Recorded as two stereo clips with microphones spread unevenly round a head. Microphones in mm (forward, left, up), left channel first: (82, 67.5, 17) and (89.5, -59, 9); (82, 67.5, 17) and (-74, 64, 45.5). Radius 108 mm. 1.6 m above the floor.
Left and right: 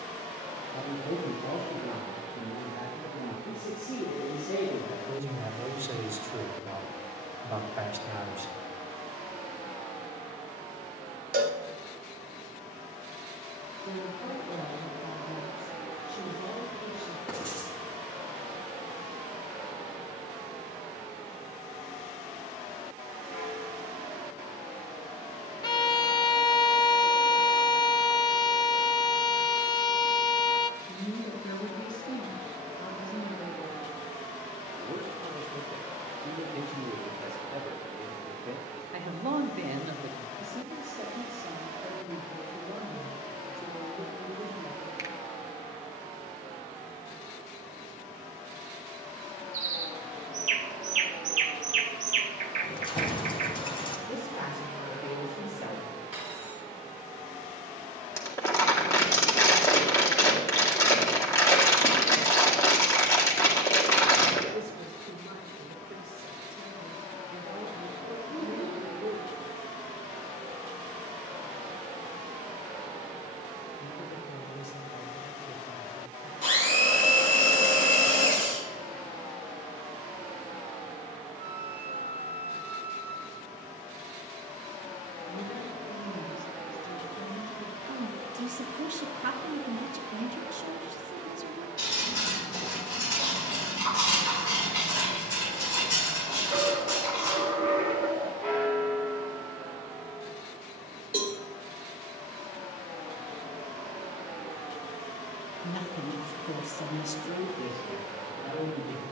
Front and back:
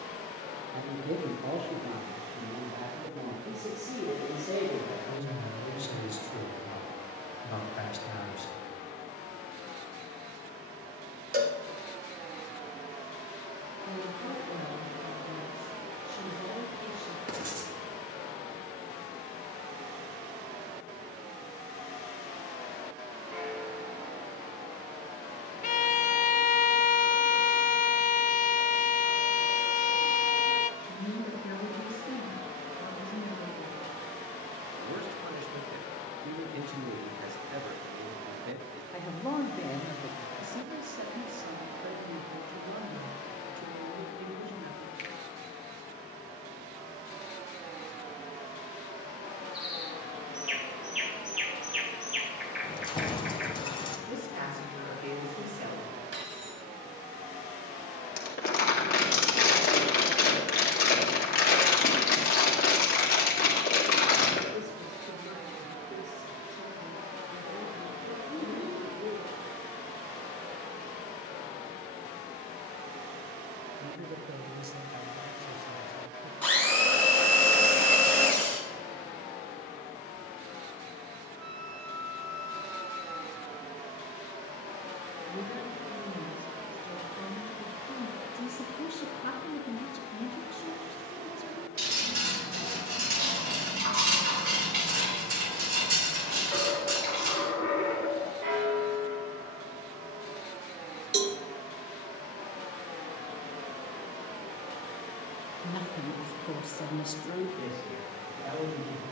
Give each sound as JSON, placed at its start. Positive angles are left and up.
{"t": 0.7, "sound": "a man speaking", "azimuth_deg": 160, "distance_m": 0.9}
{"t": 3.5, "sound": "a man speaking", "azimuth_deg": 115, "distance_m": 2.5}
{"t": 5.1, "sound": "a man speaking", "azimuth_deg": -15, "distance_m": 1.8}
{"t": 11.3, "sound": "a cowbell", "azimuth_deg": -130, "distance_m": 0.6}
{"t": 13.8, "sound": "a woman speaking", "azimuth_deg": 150, "distance_m": 4.0}
{"t": 17.3, "sound": "writing", "azimuth_deg": 175, "distance_m": 1.4}
{"t": 23.3, "sound": "a bell", "azimuth_deg": 100, "distance_m": 2.0}
{"t": 25.6, "sound": "a violin", "azimuth_deg": 40, "distance_m": 0.6}
{"t": 30.8, "sound": "a woman speaking", "azimuth_deg": 35, "distance_m": 1.7}
{"t": 34.8, "sound": "a man speaking", "azimuth_deg": -150, "distance_m": 0.7}
{"t": 38.9, "sound": "a man speaking", "azimuth_deg": -85, "distance_m": 0.7}
{"t": 40.4, "sound": "a woman speaking", "azimuth_deg": -160, "distance_m": 1.0}
{"t": 45.0, "sound": "a finger snap", "azimuth_deg": -35, "distance_m": 0.8}
{"t": 49.5, "sound": "a bird", "azimuth_deg": -100, "distance_m": 0.5}
{"t": 52.6, "sound": "keys jangling", "azimuth_deg": 60, "distance_m": 1.0}
{"t": 54.1, "sound": "a woman speaking", "azimuth_deg": 155, "distance_m": 3.5}
{"t": 56.1, "sound": "cutlery clinking", "azimuth_deg": -170, "distance_m": 2.5}
{"t": 58.2, "sound": "crumpling", "azimuth_deg": 30, "distance_m": 2.0}
{"t": 64.5, "sound": "a woman speaking", "azimuth_deg": -140, "distance_m": 1.0}
{"t": 68.3, "sound": "a child speaking", "azimuth_deg": 95, "distance_m": 1.9}
{"t": 73.8, "sound": "a man speaking", "azimuth_deg": 155, "distance_m": 0.8}
{"t": 76.4, "sound": "a blender", "azimuth_deg": 85, "distance_m": 3.0}
{"t": 81.4, "sound": "a flute", "azimuth_deg": 95, "distance_m": 2.0}
{"t": 85.3, "sound": "a woman speaking", "azimuth_deg": 85, "distance_m": 1.6}
{"t": 87.9, "sound": "a woman speaking", "azimuth_deg": -65, "distance_m": 0.6}
{"t": 91.8, "sound": "dripping", "azimuth_deg": 165, "distance_m": 4.5}
{"t": 96.5, "sound": "a dropped coin", "azimuth_deg": -70, "distance_m": 1.2}
{"t": 98.4, "sound": "a bell", "azimuth_deg": 180, "distance_m": 2.5}
{"t": 101.1, "sound": "a cowbell", "azimuth_deg": -170, "distance_m": 0.7}
{"t": 105.6, "sound": "a woman speaking", "azimuth_deg": 60, "distance_m": 0.9}
{"t": 107.6, "sound": "a man speaking", "azimuth_deg": 125, "distance_m": 2.5}